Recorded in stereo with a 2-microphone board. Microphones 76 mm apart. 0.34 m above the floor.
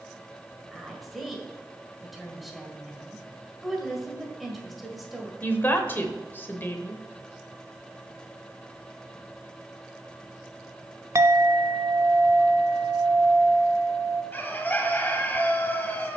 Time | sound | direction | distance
0.7 | a woman speaking | centre (ahead or behind) | 1.8 m
5.4 | a woman speaking | 30° left (ahead or behind) | 1.0 m
11.2 | a clink | 45° right (ahead or behind) | 0.6 m
14.3 | a bird | 25° left (ahead or behind) | 1.0 m